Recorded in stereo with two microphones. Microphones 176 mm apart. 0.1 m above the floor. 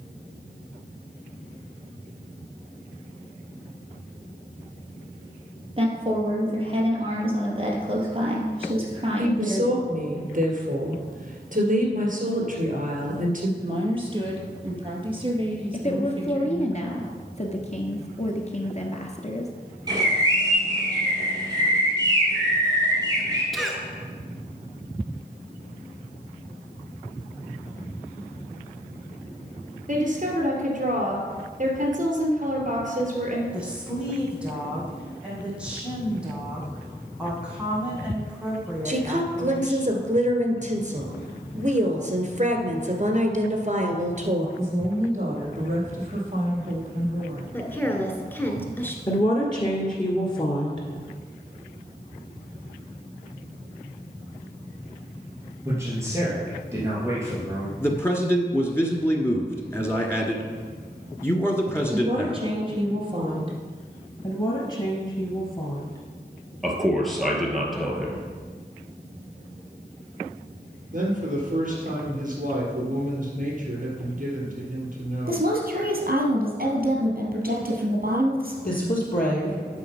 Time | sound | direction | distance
5.8 | a woman speaking | 30° right (ahead or behind) | 2.5 m
9.2 | a woman speaking | 50° right (ahead or behind) | 2.5 m
13.6 | a woman speaking | 30° right (ahead or behind) | 2 m
15.7 | a woman speaking | 40° left (ahead or behind) | 1.5 m
19.9 | a bird | 25° right (ahead or behind) | 3 m
23.5 | a cough | centre (ahead or behind) | 1.1 m
29.9 | a woman speaking | 45° right (ahead or behind) | 2.5 m
33.5 | a woman speaking | 5° right (ahead or behind) | 3.5 m
38.9 | a woman speaking | 45° right (ahead or behind) | 1.5 m
44.6 | a woman speaking | 45° right (ahead or behind) | 3.5 m
47.5 | a woman speaking | 10° left (ahead or behind) | 1.4 m
49.1 | a woman speaking | 25° left (ahead or behind) | 1.7 m
55.6 | a man speaking | 15° right (ahead or behind) | 2.5 m
57.8 | a man speaking | 15° left (ahead or behind) | 1.1 m
61.9 | a woman speaking | 30° right (ahead or behind) | 2 m
64.2 | a woman speaking | 25° left (ahead or behind) | 1.5 m
66.6 | a man speaking | centre (ahead or behind) | 2 m
70.9 | a man speaking | 50° right (ahead or behind) | 3 m
75.3 | a woman speaking | 60° right (ahead or behind) | 2.5 m
78.6 | a woman speaking | 55° left (ahead or behind) | 3 m